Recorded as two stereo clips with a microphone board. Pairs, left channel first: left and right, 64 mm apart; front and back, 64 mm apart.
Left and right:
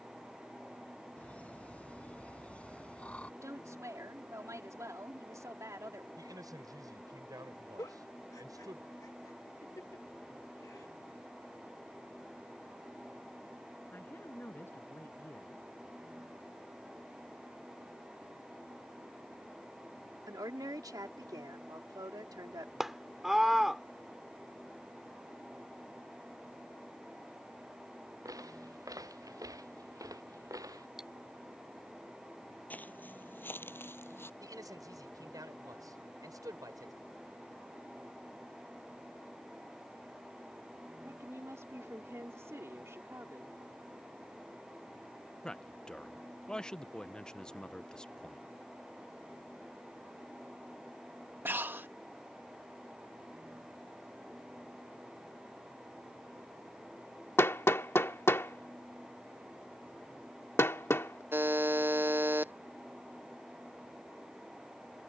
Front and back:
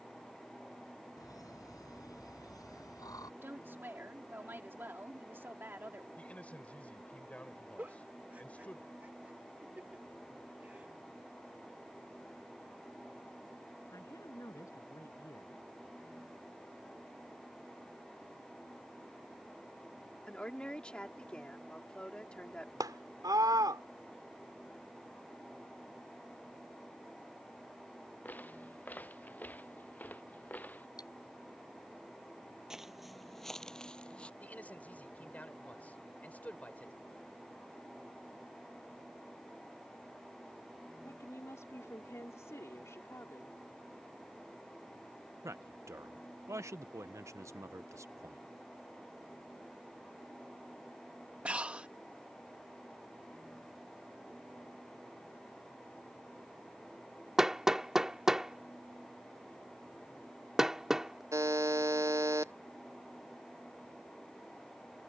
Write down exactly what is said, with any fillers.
Don't swear, though might as well. It was so bad otherwise. The innocent Lizzie came down at the bus and stood. I have noticed a great deal. An ordinary chat began while Clodagh turned up. Ah! The innocent Zizi came down at once and stood by Titty. Reckon you must be from Kansas City or Chicago. Right, Durham. Why should the boy mention his mother at this point?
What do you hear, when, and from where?
1.2 s laughter: 20° left
3.4 s a woman speaking: 125° right
6.2 s a man speaking: 70° right
7.8 s a giggle: 115° left
13.9 s a man speaking: 35° left
20.3 s a woman speaking: 75° right
22.8 s a scream: 175° right
28.2 s footsteps: 65° right
31.0 s cutlery clinking: 5° right
32.7 s footsteps: 110° left; by 34.3 s 65° left
34.4 s a man speaking: 70° right
41.0 s a woman speaking: 45° right
45.4 s a man speaking: 165° left
51.5 s breathing: 125° right
57.4 s hammering: 100° left
61.3 s a buzzer: 145° right